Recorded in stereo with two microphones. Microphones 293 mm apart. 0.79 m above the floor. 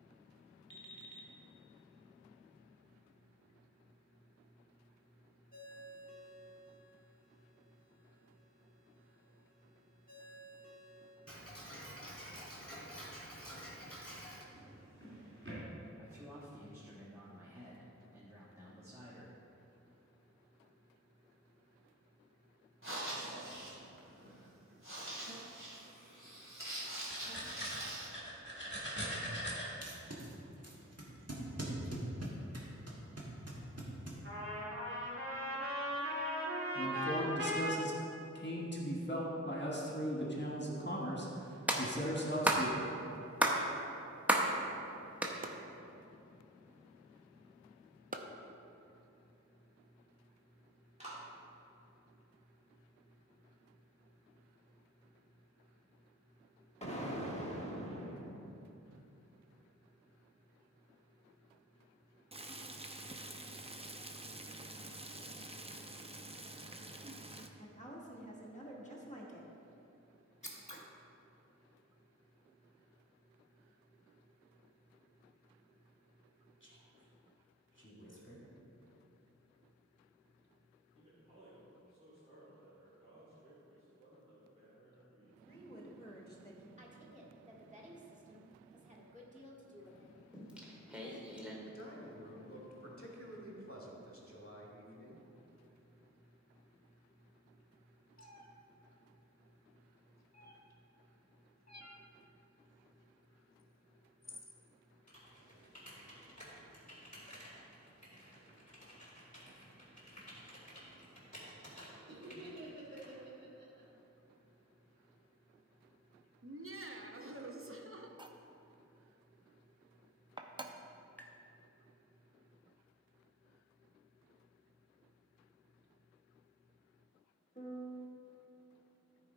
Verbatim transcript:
I threw off the instrument on my head and dropped down beside her. Before distresses came to be felt by us through the channels of commerce, we set ourselves free. Hey, Elin. The dining room looked particularly pleasant this July evening.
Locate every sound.
0.7 s an alarm clock: 65° left (ahead or behind), 1.2 m
5.5 s a ringtone: 30° left (ahead or behind), 1.6 m
11.3 s ticking: 50° left (ahead or behind), 2.5 m
14.5 s a drawer: 45° right (ahead or behind), 3.5 m
16.0 s a man speaking: 10° right (ahead or behind), 1.1 m
22.8 s breathing: 45° right (ahead or behind), 2 m
27.1 s breathing: 40° left (ahead or behind), 1.7 m
29.8 s tape being pulled: 55° right (ahead or behind), 1.6 m
34.2 s a trumpet: 45° right (ahead or behind), 3 m
36.8 s a man speaking: 30° left (ahead or behind), 1.2 m
41.7 s a clap: 5° right (ahead or behind), 0.8 m
45.4 s chopping: 30° right (ahead or behind), 0.6 m
51.0 s a clap: 25° right (ahead or behind), 2 m
56.8 s an explosion: 20° left (ahead or behind), 1.2 m
62.3 s boiling: 20° right (ahead or behind), 0.5 m
67.6 s a woman speaking: 25° left (ahead or behind), 1.5 m
70.4 s scissors: 25° left (ahead or behind), 1.2 m
76.6 s a man speaking: 40° left (ahead or behind), 2.5 m
81.0 s a man speaking: 20° right (ahead or behind), 2 m
85.5 s a woman speaking: 15° left (ahead or behind), 1.2 m
86.8 s a woman speaking: 25° right (ahead or behind), 1.7 m
90.3 s singing: 5° right (ahead or behind), 1.3 m
91.7 s a man speaking: 50° left (ahead or behind), 1.8 m
98.2 s a cat meowing: 65° left (ahead or behind), 0.8 m
105.1 s typing on a keyboard: 25° left (ahead or behind), 3 m
112.1 s laughter: 35° right (ahead or behind), 2.5 m
116.4 s laughter: 45° right (ahead or behind), 0.8 m
118.2 s cutlery clinking: 15° right (ahead or behind), 0.5 m
121.2 s tapping: 5° left (ahead or behind), 0.7 m
127.5 s a piano: 30° left (ahead or behind), 1.3 m